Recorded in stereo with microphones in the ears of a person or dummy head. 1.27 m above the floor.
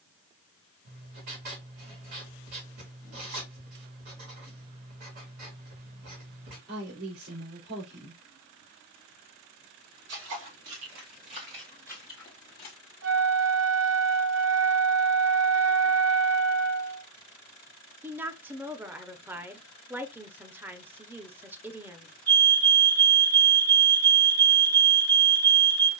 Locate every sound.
0.8 s writing: 45° right (ahead or behind), 1.6 m
6.7 s a woman speaking: 60° right (ahead or behind), 2.5 m
10.1 s footsteps: 65° right (ahead or behind), 3 m; by 12.8 s 35° left (ahead or behind), 1.6 m
13.0 s a flute: 60° right (ahead or behind), 2 m
18.0 s a woman speaking: 10° right (ahead or behind), 0.7 m
22.3 s a fire alarm: 70° right (ahead or behind), 3.5 m